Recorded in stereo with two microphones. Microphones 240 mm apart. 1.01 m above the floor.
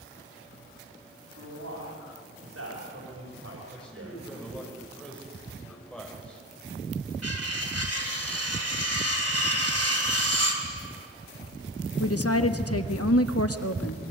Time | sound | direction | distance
1.4 | a man speaking | 80° right | 8 m
3.7 | a man speaking | 5° left (ahead or behind) | 5.5 m
7.2 | cutlery clinking | 85° right | 4 m
12.0 | a woman speaking | 75° left (ahead or behind) | 1.1 m